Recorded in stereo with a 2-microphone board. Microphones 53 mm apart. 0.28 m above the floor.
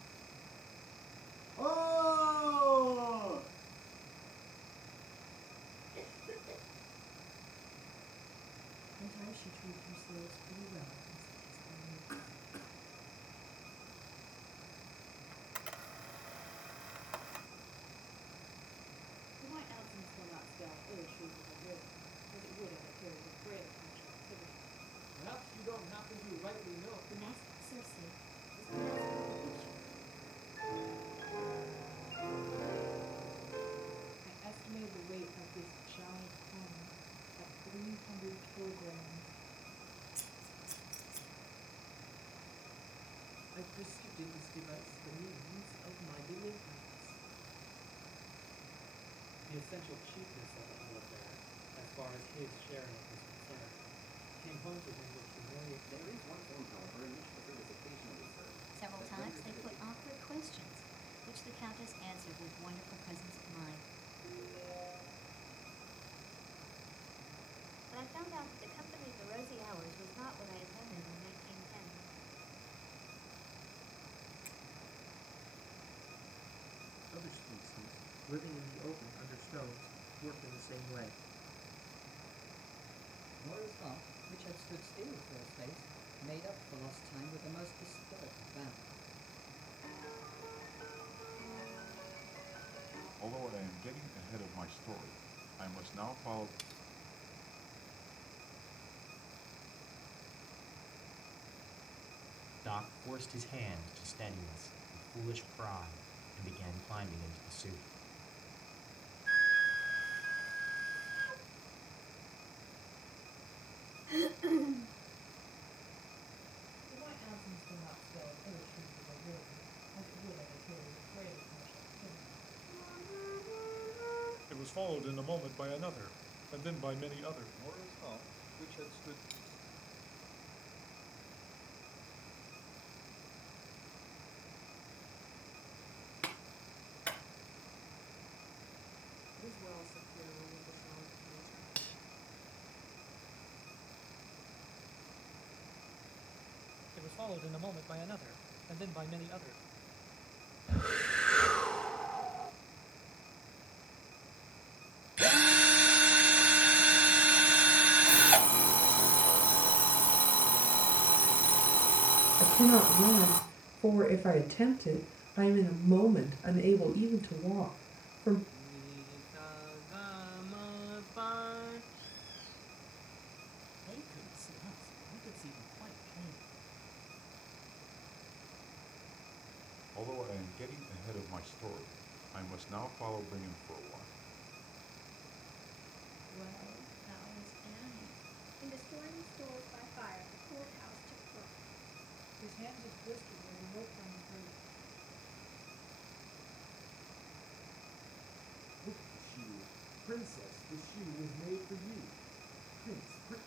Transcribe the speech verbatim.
Oh! Sometimes she treats her slaves pretty well. You might add some small scale illustrated with a rib, as it would at a period of great financial activity. Perhaps you don't happen to rightly know. The next associate is the next picture. I estimated the weight of this giant coin at three hundred kilograms. I prescribed this device for the means of my deliverance. The essential cheapness of the whole affair, as far as his share in it was concerned, came home to him with humiliation. There is one form, however, in which the fruit is occasionally served. Several times they put awkward questions, which the Countess answered with wonderful presence of mind. But I found out that the company of the Rosy Hours was not what I had known it in nineteen ten. Other species, living in the open under stones, work in the same way. Moira's heart, which had stood still for a space, made up for lost time with the most hysterical bound. Although I am getting ahead of my story, I must now follow... Doc forced his hand to steadiness with foolish pride and began climbing into the suit. It was followed in a moment by another, and then by many others. Moira's heart, which had stood... It is well secure with the solid nature. It was followed in a moment by another, and then by many others. I cannot run, for if I attempt it, I am in a moment unable even to walk. From They couldn't see us, we could see them quite plainly. Although I am getting ahead of my story, I must now follow Brigham for a while. Well, how is Annie? In destroying the stores by fire, the courthouse took fire. His hands are blistered where he worked on the fruit. Look at the shoe. Princess, the shoe was made for you. Prince, prince.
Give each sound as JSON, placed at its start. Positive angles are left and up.
{"t": 1.6, "sound": "a shout", "side_deg": 45, "distance_m": 3.5}
{"t": 5.9, "sound": "a cough", "side_deg": -25, "distance_m": 8.0}
{"t": 9.0, "sound": "a woman speaking", "side_deg": -40, "distance_m": 4.0}
{"t": 12.1, "sound": "a cough", "side_deg": 65, "distance_m": 2.5}
{"t": 15.3, "sound": "a camera shutter", "side_deg": -20, "distance_m": 0.7}
{"t": 19.4, "sound": "a woman speaking", "side_deg": 30, "distance_m": 5.5}
{"t": 25.1, "sound": "a man speaking", "side_deg": -5, "distance_m": 6.5}
{"t": 27.1, "sound": "a woman speaking", "side_deg": -10, "distance_m": 3.5}
{"t": 28.7, "sound": "a piano", "side_deg": 75, "distance_m": 3.0}
{"t": 34.2, "sound": "a woman speaking", "side_deg": 20, "distance_m": 4.5}
{"t": 40.1, "sound": "scissors", "side_deg": -10, "distance_m": 4.5}
{"t": 43.5, "sound": "a woman speaking", "side_deg": -40, "distance_m": 3.5}
{"t": 49.5, "sound": "a man speaking", "side_deg": 30, "distance_m": 6.0}
{"t": 55.9, "sound": "a man speaking", "side_deg": 40, "distance_m": 4.5}
{"t": 58.8, "sound": "a woman speaking", "side_deg": -5, "distance_m": 2.5}
{"t": 64.2, "sound": "a ringtone", "side_deg": 35, "distance_m": 4.5}
{"t": 67.9, "sound": "a woman speaking", "side_deg": -30, "distance_m": 1.6}
{"t": 74.5, "sound": "a finger snap", "side_deg": -40, "distance_m": 2.0}
{"t": 77.1, "sound": "a man speaking", "side_deg": 70, "distance_m": 3.0}
{"t": 83.4, "sound": "a man speaking", "side_deg": -5, "distance_m": 4.0}
{"t": 89.8, "sound": "a piano", "side_deg": 60, "distance_m": 1.7}
{"t": 93.2, "sound": "a man speaking", "side_deg": -25, "distance_m": 1.5}
{"t": 96.6, "sound": "cutlery clinking", "side_deg": 10, "distance_m": 0.6}
{"t": 102.6, "sound": "a man speaking", "side_deg": 0, "distance_m": 1.1}
{"t": 109.3, "sound": "a flute", "side_deg": 5, "distance_m": 1.2}
{"t": 114.1, "sound": "throat clearing", "side_deg": -75, "distance_m": 1.9}
{"t": 116.9, "sound": "a woman speaking", "side_deg": 30, "distance_m": 6.0}
{"t": 122.7, "sound": "a flute", "side_deg": 70, "distance_m": 2.5}
{"t": 124.5, "sound": "a man speaking", "side_deg": 0, "distance_m": 0.9}
{"t": 127.6, "sound": "a man speaking", "side_deg": 20, "distance_m": 1.0}
{"t": 129.3, "sound": "a dropped coin", "side_deg": 20, "distance_m": 1.9}
{"t": 136.2, "sound": "a clap", "side_deg": 25, "distance_m": 3.0}
{"t": 139.4, "sound": "a woman speaking", "side_deg": 65, "distance_m": 4.0}
{"t": 141.8, "sound": "cutlery clinking", "side_deg": 30, "distance_m": 0.9}
{"t": 147.0, "sound": "a man speaking", "side_deg": -30, "distance_m": 1.0}
{"t": 150.7, "sound": "a whoosh", "side_deg": 15, "distance_m": 0.7}
{"t": 155.2, "sound": "a drill", "side_deg": -30, "distance_m": 1.4}
{"t": 158.1, "sound": "an alarm clock", "side_deg": 30, "distance_m": 3.5}
{"t": 162.4, "sound": "a woman speaking", "side_deg": 45, "distance_m": 4.5}
{"t": 168.5, "sound": "singing", "side_deg": -25, "distance_m": 1.5}
{"t": 171.9, "sound": "a bird", "side_deg": 35, "distance_m": 5.0}
{"t": 173.8, "sound": "a man speaking", "side_deg": -10, "distance_m": 1.5}
{"t": 179.9, "sound": "a man speaking", "side_deg": 5, "distance_m": 1.2}
{"t": 186.3, "sound": "a woman speaking", "side_deg": 20, "distance_m": 3.5}
{"t": 188.6, "sound": "a woman speaking", "side_deg": -15, "distance_m": 6.0}
{"t": 192.4, "sound": "a woman speaking", "side_deg": 10, "distance_m": 4.5}
{"t": 198.8, "sound": "a man speaking", "side_deg": 40, "distance_m": 4.0}